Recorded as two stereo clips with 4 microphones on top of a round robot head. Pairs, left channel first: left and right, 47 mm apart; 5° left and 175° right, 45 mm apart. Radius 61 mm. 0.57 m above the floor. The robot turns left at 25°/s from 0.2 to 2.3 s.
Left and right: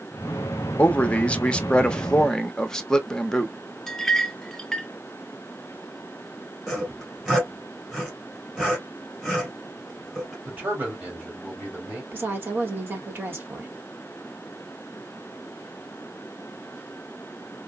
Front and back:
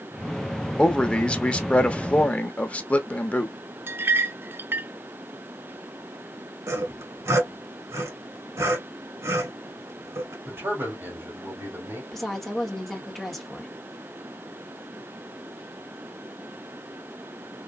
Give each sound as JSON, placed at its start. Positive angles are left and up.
{"t": 0.8, "sound": "a man speaking", "azimuth_deg": 60, "distance_m": 1.0}
{"t": 3.9, "sound": "a clink", "azimuth_deg": 165, "distance_m": 0.6}
{"t": 6.7, "sound": "sawing", "azimuth_deg": -175, "distance_m": 1.6}
{"t": 10.4, "sound": "a man speaking", "azimuth_deg": -145, "distance_m": 2.5}
{"t": 12.1, "sound": "a woman speaking", "azimuth_deg": -75, "distance_m": 1.5}